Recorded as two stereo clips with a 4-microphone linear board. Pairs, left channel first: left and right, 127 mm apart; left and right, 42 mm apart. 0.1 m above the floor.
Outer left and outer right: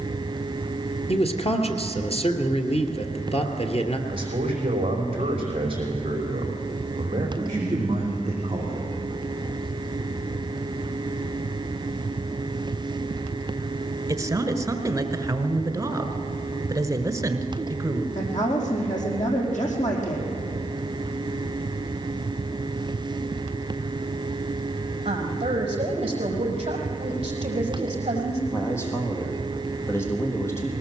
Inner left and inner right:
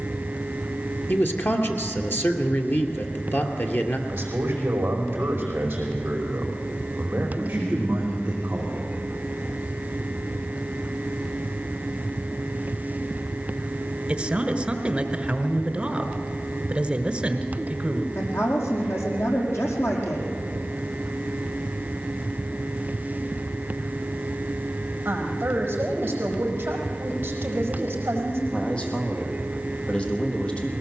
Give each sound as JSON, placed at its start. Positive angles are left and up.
{"t": 1.1, "sound": "a man speaking", "side_deg": 50, "distance_m": 1.9}
{"t": 4.1, "sound": "a man speaking", "side_deg": -45, "distance_m": 5.0}
{"t": 7.4, "sound": "a man speaking", "side_deg": -25, "distance_m": 4.5}
{"t": 14.1, "sound": "a man speaking", "side_deg": -25, "distance_m": 1.4}
{"t": 18.1, "sound": "a woman speaking", "side_deg": 65, "distance_m": 5.0}
{"t": 25.1, "sound": "a woman speaking", "side_deg": -45, "distance_m": 4.5}
{"t": 28.5, "sound": "a man speaking", "side_deg": 20, "distance_m": 3.5}